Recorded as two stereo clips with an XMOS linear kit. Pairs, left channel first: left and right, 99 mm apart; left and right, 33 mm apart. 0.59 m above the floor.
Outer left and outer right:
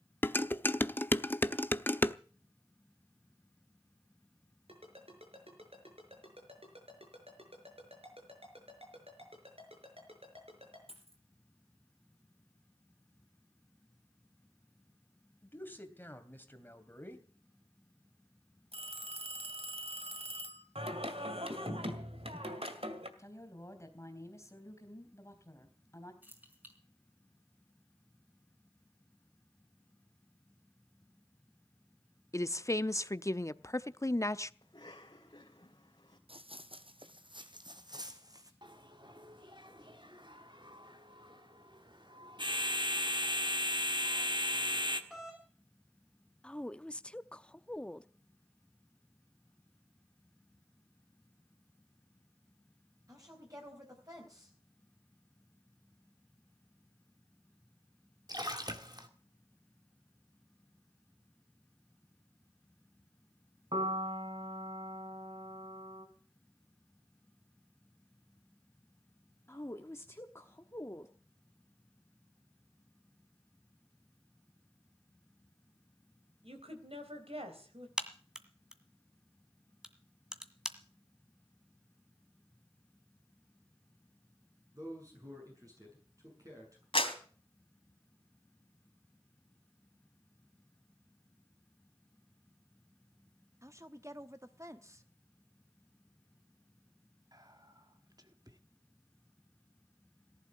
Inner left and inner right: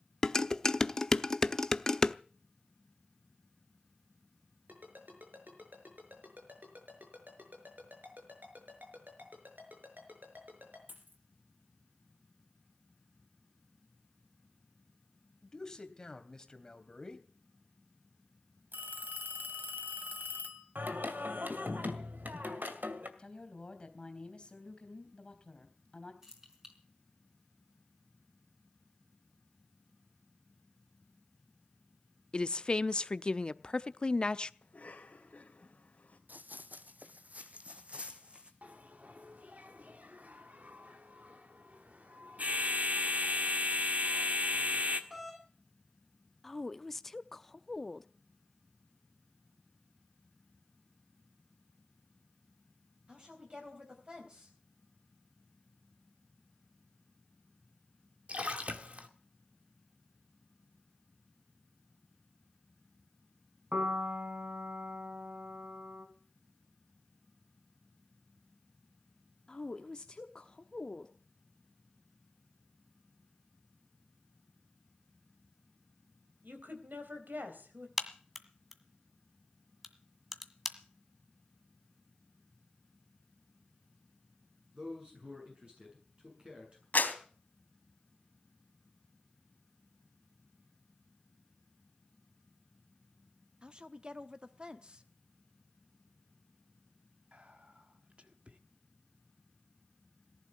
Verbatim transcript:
Do sit down, Mister Melbury. Tell your lord that my name is Sir Lucan the butler. I'm not... It is famous for giving a perfectly natural... Oh, it was too cold. How shall we get over the fence? Oh, it was too cold. You could never guess who... Those who are interested took care to... How shall we get over the fence?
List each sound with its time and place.
0.2 s dishes clattering: 20° left (ahead or behind), 0.6 m
4.7 s a ringtone: 70° right (ahead or behind), 5.5 m
10.9 s a dropped coin: 75° right (ahead or behind), 4.5 m
15.4 s a man speaking: 20° left (ahead or behind), 2.5 m
18.7 s a phone ringing: 75° right (ahead or behind), 2 m
20.8 s singing: 70° right (ahead or behind), 2 m
23.2 s a woman speaking: 30° left (ahead or behind), 3.5 m
26.2 s keys jangling: 15° right (ahead or behind), 5.5 m
32.3 s a woman speaking: 30° left (ahead or behind), 0.6 m
34.6 s a cough: 50° left (ahead or behind), 3 m
36.3 s running footsteps: 65° right (ahead or behind), 1.2 m; by 38.5 s 35° right (ahead or behind), 1.9 m
38.6 s a bell: 50° right (ahead or behind), 1.7 m
45.1 s a doorbell: 5° right (ahead or behind), 7.5 m
46.4 s a woman speaking: 10° left (ahead or behind), 0.7 m
53.1 s a woman speaking: 35° right (ahead or behind), 4 m
58.3 s a splash: 40° right (ahead or behind), 1.9 m
63.7 s a piano: 55° right (ahead or behind), 2 m
69.5 s a woman speaking: 25° left (ahead or behind), 1.1 m
76.4 s a woman speaking: 75° right (ahead or behind), 3.5 m
78.0 s a crack: 5° right (ahead or behind), 1.7 m
84.7 s a man speaking: 35° right (ahead or behind), 7.5 m
86.9 s a clap: 60° left (ahead or behind), 3 m
93.6 s a woman speaking: 30° right (ahead or behind), 0.9 m
97.3 s whispering: 40° right (ahead or behind), 1.6 m